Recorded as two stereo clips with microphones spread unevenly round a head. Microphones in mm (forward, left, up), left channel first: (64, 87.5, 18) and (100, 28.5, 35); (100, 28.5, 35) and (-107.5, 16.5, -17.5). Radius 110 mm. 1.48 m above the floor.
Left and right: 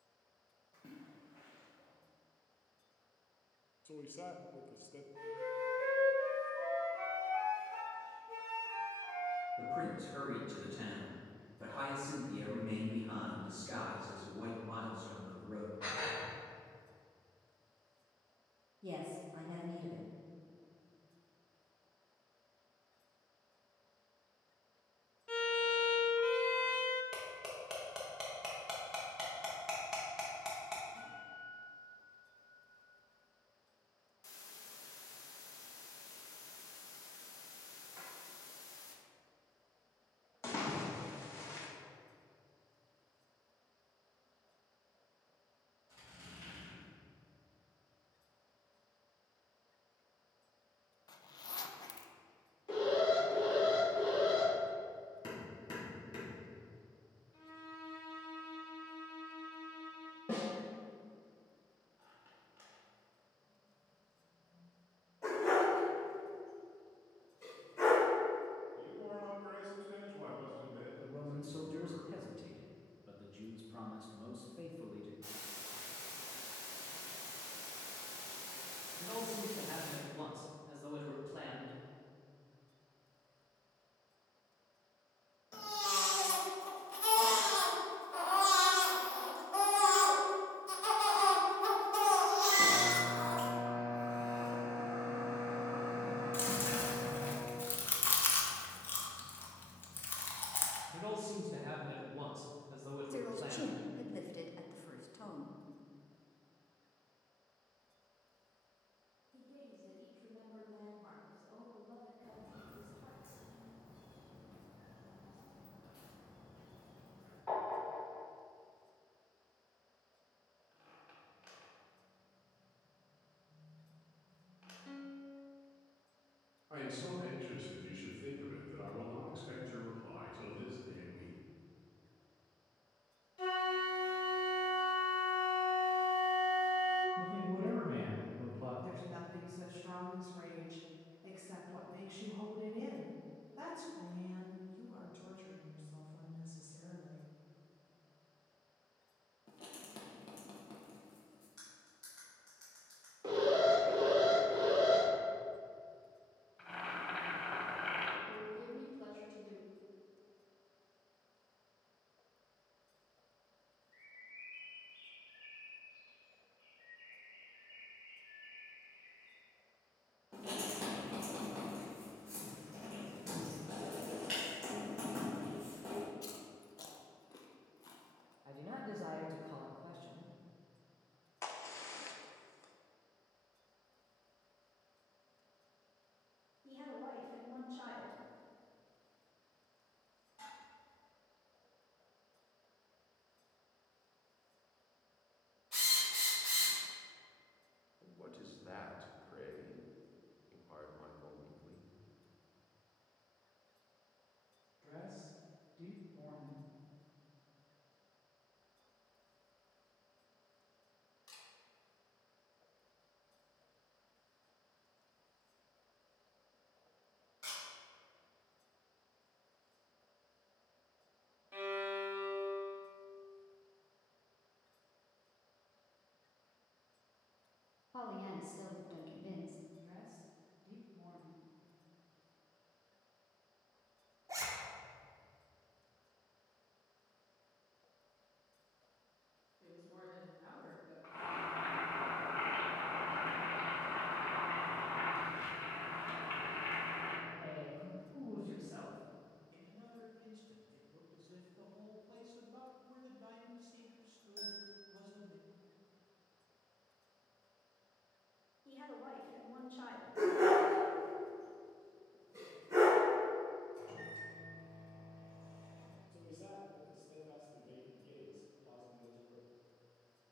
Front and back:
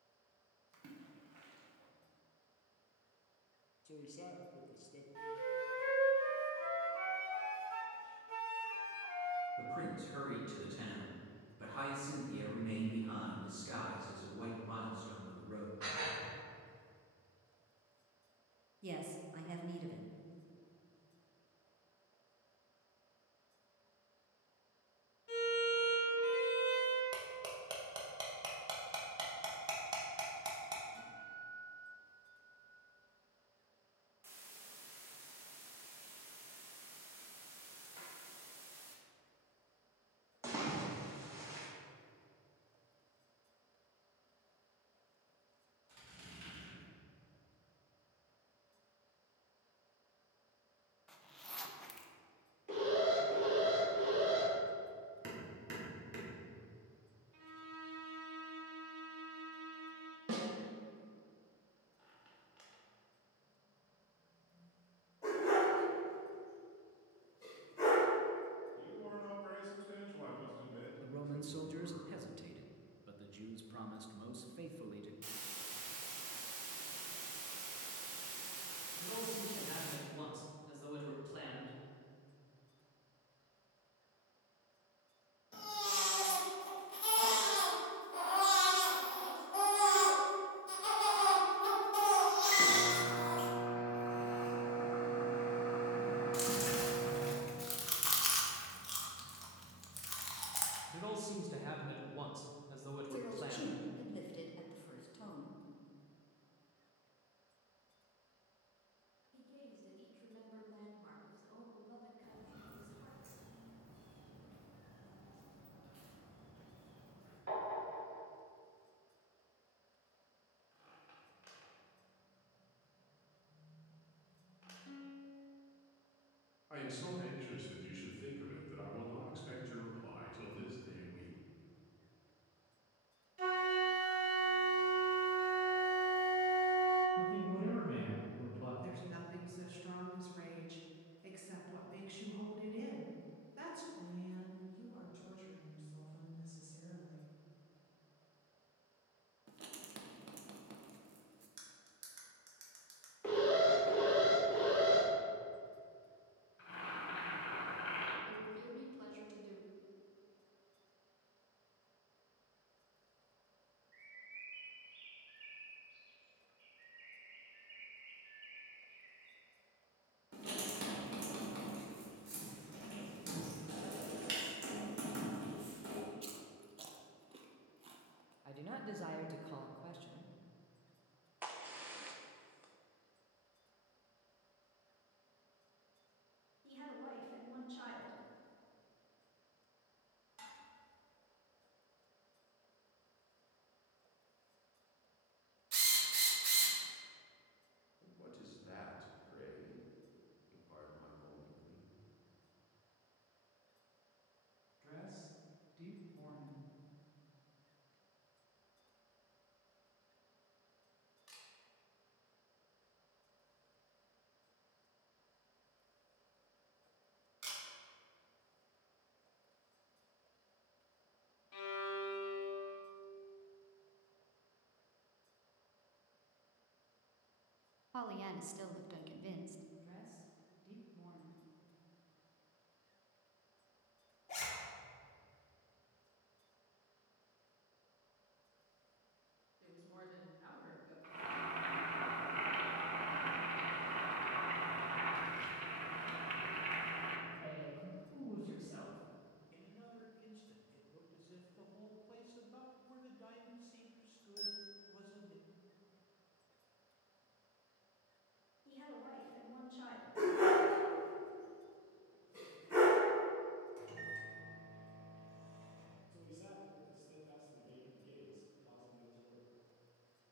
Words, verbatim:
So we sat with the step. The prince hurried to the town, but Hyacinthia remained behind, disguised as a white milestone of the road. Yes, I have need of it. Soldiers hesitated, but the Jews promised most faithfully to... It all seems to happen at once, as though it were planned. It all seems to happen at once, as though it were Cyril's planned. Chin had lifted at the first tone. He gazed at each remembered landmark of his own beloved country in his heart. I am so anxious that you should think of it that I will not expect your reply till this day week. Looking whatever man reply. There's nothing so strong as rage, except what makes you hold it in. That's man. You are torturing yourself unnecessarily. I do not desire to call in question. He had a wife and one child. What is that, pray? Inquired Michael weakly. Dress, deep mourning. Pollyanna still looked unconvinced. Dress, deep mourning. It was more than an hour ago. Hey, compose yourself. In another instant, it looked as if the whole place about where the diamond seeker stood was a living. He had a wife and one child. So we sat with a steadfastly vacant gaze, pausing those words.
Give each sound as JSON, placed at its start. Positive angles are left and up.
{"t": 0.7, "sound": "a splash", "azimuth_deg": -170, "distance_m": 0.9}
{"t": 3.9, "sound": "a man speaking", "azimuth_deg": 55, "distance_m": 0.6}
{"t": 5.2, "sound": "a flute", "azimuth_deg": -145, "distance_m": 1.6}
{"t": 9.6, "sound": "a man speaking", "azimuth_deg": -155, "distance_m": 1.2}
{"t": 15.8, "sound": "dishes clattering", "azimuth_deg": 160, "distance_m": 2.0}
{"t": 18.8, "sound": "a woman speaking", "azimuth_deg": -120, "distance_m": 0.5}
{"t": 25.3, "sound": "a violin", "azimuth_deg": 45, "distance_m": 0.8}
{"t": 27.1, "sound": "cutlery clinking", "azimuth_deg": -100, "distance_m": 0.7}
{"t": 30.9, "sound": "a guitar", "azimuth_deg": 180, "distance_m": 1.5}
{"t": 34.2, "sound": "a hiss", "azimuth_deg": 90, "distance_m": 0.8}
{"t": 38.0, "sound": "a drawer", "azimuth_deg": -100, "distance_m": 2.0}
{"t": 40.4, "sound": "a splash", "azimuth_deg": 90, "distance_m": 1.0}
{"t": 45.9, "sound": "a squeak", "azimuth_deg": -165, "distance_m": 2.0}
{"t": 51.1, "sound": "a zipper", "azimuth_deg": 90, "distance_m": 0.5}
{"t": 52.7, "sound": "an alarm", "azimuth_deg": 125, "distance_m": 1.8}
{"t": 55.2, "sound": "hammering", "azimuth_deg": 145, "distance_m": 1.2}
{"t": 57.3, "sound": "a violin", "azimuth_deg": 175, "distance_m": 0.8}
{"t": 60.3, "sound": "a snare drum", "azimuth_deg": -155, "distance_m": 0.9}
{"t": 62.0, "sound": "a squeak", "azimuth_deg": -75, "distance_m": 1.0}
{"t": 65.2, "sound": "a dog barking", "azimuth_deg": 70, "distance_m": 2.0}
{"t": 68.7, "sound": "a man speaking", "azimuth_deg": -100, "distance_m": 1.9}
{"t": 71.0, "sound": "a man speaking", "azimuth_deg": -135, "distance_m": 0.5}
{"t": 75.2, "sound": "a hiss", "azimuth_deg": -115, "distance_m": 0.8}
{"t": 79.0, "sound": "a man speaking", "azimuth_deg": -160, "distance_m": 1.9}
{"t": 85.5, "sound": "a baby crying", "azimuth_deg": 65, "distance_m": 2.0}
{"t": 92.5, "sound": "a microwave", "azimuth_deg": -75, "distance_m": 0.7}
{"t": 96.3, "sound": "chewing", "azimuth_deg": 65, "distance_m": 0.7}
{"t": 100.9, "sound": "a man speaking", "azimuth_deg": -95, "distance_m": 0.6}
{"t": 103.1, "sound": "a woman speaking", "azimuth_deg": 65, "distance_m": 0.9}
{"t": 109.3, "sound": "a woman speaking", "azimuth_deg": -135, "distance_m": 1.5}
{"t": 112.2, "sound": "footsteps", "azimuth_deg": -105, "distance_m": 1.5}
{"t": 117.5, "sound": "tapping", "azimuth_deg": -150, "distance_m": 1.3}
{"t": 120.7, "sound": "a squeak", "azimuth_deg": -80, "distance_m": 1.2}
{"t": 124.9, "sound": "a piano", "azimuth_deg": 40, "distance_m": 0.8}
{"t": 126.7, "sound": "a man speaking", "azimuth_deg": -85, "distance_m": 1.7}
{"t": 133.4, "sound": "a flute", "azimuth_deg": 130, "distance_m": 1.1}
{"t": 137.2, "sound": "a man speaking", "azimuth_deg": -60, "distance_m": 1.4}
{"t": 138.8, "sound": "a woman speaking", "azimuth_deg": -125, "distance_m": 1.2}
{"t": 143.9, "sound": "a woman speaking", "azimuth_deg": 55, "distance_m": 2.0}
{"t": 149.5, "sound": "writing", "azimuth_deg": 145, "distance_m": 0.7}
{"t": 151.6, "sound": "cutlery clinking", "azimuth_deg": -140, "distance_m": 1.0}
{"t": 153.2, "sound": "an alarm", "azimuth_deg": -90, "distance_m": 0.9}
{"t": 156.6, "sound": "boiling", "azimuth_deg": 40, "distance_m": 1.3}
{"t": 158.3, "sound": "a woman speaking", "azimuth_deg": 180, "distance_m": 1.2}
{"t": 163.9, "sound": "a bird", "azimuth_deg": 155, "distance_m": 0.7}
{"t": 170.3, "sound": "writing", "azimuth_deg": -130, "distance_m": 1.6}
{"t": 176.2, "sound": "chewing", "azimuth_deg": 130, "distance_m": 0.6}
{"t": 178.4, "sound": "a man speaking", "azimuth_deg": -105, "distance_m": 0.5}
{"t": 181.4, "sound": "a crack", "azimuth_deg": 85, "distance_m": 0.5}
{"t": 186.6, "sound": "a woman speaking", "azimuth_deg": -135, "distance_m": 1.5}
{"t": 190.4, "sound": "dishes clattering", "azimuth_deg": -170, "distance_m": 1.4}
{"t": 195.7, "sound": "a drill", "azimuth_deg": -130, "distance_m": 0.9}
{"t": 198.0, "sound": "a man speaking", "azimuth_deg": 50, "distance_m": 1.1}
{"t": 204.8, "sound": "a woman speaking", "azimuth_deg": -175, "distance_m": 1.8}
{"t": 211.3, "sound": "a camera shutter", "azimuth_deg": 85, "distance_m": 1.6}
{"t": 217.4, "sound": "a camera shutter", "azimuth_deg": -165, "distance_m": 2.0}
{"t": 221.5, "sound": "a violin", "azimuth_deg": 10, "distance_m": 0.6}
{"t": 227.9, "sound": "a woman speaking", "azimuth_deg": 175, "distance_m": 0.5}
{"t": 229.8, "sound": "a woman speaking", "azimuth_deg": -110, "distance_m": 1.0}
{"t": 234.3, "sound": "a zipper", "azimuth_deg": -45, "distance_m": 0.8}
{"t": 239.6, "sound": "a woman speaking", "azimuth_deg": -170, "distance_m": 1.1}
{"t": 241.0, "sound": "boiling", "azimuth_deg": 150, "distance_m": 0.8}
{"t": 247.3, "sound": "a woman speaking", "azimuth_deg": -115, "distance_m": 1.3}
{"t": 249.5, "sound": "a man speaking", "azimuth_deg": -75, "distance_m": 0.9}
{"t": 254.4, "sound": "a bell", "azimuth_deg": -50, "distance_m": 0.9}
{"t": 258.6, "sound": "a woman speaking", "azimuth_deg": 50, "distance_m": 1.2}
{"t": 260.1, "sound": "a dog barking", "azimuth_deg": -85, "distance_m": 1.7}
{"t": 263.8, "sound": "a microwave", "azimuth_deg": 150, "distance_m": 1.3}
{"t": 266.1, "sound": "a man speaking", "azimuth_deg": 135, "distance_m": 1.7}